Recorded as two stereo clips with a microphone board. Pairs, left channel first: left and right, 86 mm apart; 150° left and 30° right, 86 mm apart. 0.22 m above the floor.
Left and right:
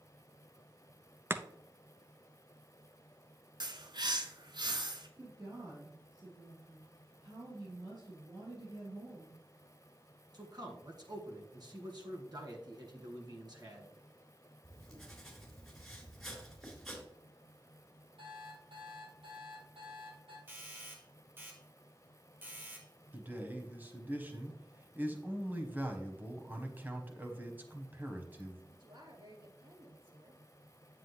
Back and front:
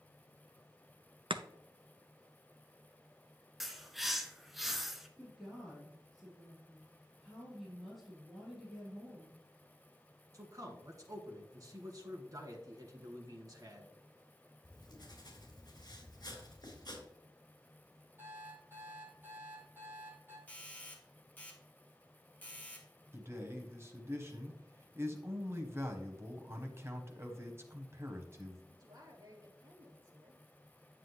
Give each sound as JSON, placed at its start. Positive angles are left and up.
{"t": 1.3, "sound": "chopping", "azimuth_deg": -25, "distance_m": 0.5}
{"t": 3.6, "sound": "a bird", "azimuth_deg": -115, "distance_m": 0.9}
{"t": 5.2, "sound": "a woman speaking", "azimuth_deg": -120, "distance_m": 4.5}
{"t": 10.3, "sound": "a man speaking", "azimuth_deg": -70, "distance_m": 2.0}
{"t": 14.6, "sound": "writing", "azimuth_deg": 180, "distance_m": 3.5}
{"t": 18.2, "sound": "an alarm clock", "azimuth_deg": -90, "distance_m": 3.0}
{"t": 20.5, "sound": "a doorbell", "azimuth_deg": -145, "distance_m": 2.0}
{"t": 23.1, "sound": "a man speaking", "azimuth_deg": -45, "distance_m": 1.3}
{"t": 28.7, "sound": "a woman speaking", "azimuth_deg": -70, "distance_m": 3.5}